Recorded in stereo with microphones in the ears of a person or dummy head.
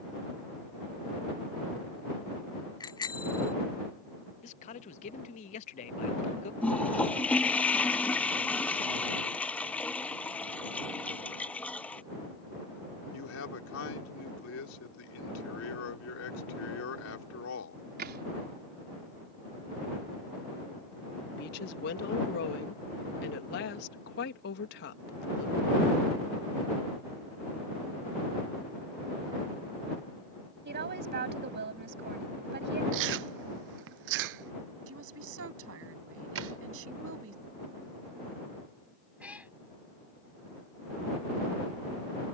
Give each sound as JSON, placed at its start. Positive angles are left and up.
{"t": 2.8, "sound": "a bicycle bell", "side_deg": 25}
{"t": 4.4, "sound": "a man speaking", "side_deg": 40}
{"t": 6.6, "sound": "a toilet flushing", "side_deg": 10}
{"t": 13.1, "sound": "a man speaking", "side_deg": 85}
{"t": 18.0, "sound": "a thud", "side_deg": -45}
{"t": 21.4, "sound": "a woman speaking", "side_deg": 60}
{"t": 30.6, "sound": "a woman speaking", "side_deg": -55}
{"t": 32.9, "sound": "chewing", "side_deg": -65}
{"t": 34.9, "sound": "a woman speaking", "side_deg": -70}
{"t": 36.4, "sound": "a thud", "side_deg": -65}
{"t": 39.2, "sound": "a cat meowing", "side_deg": -5}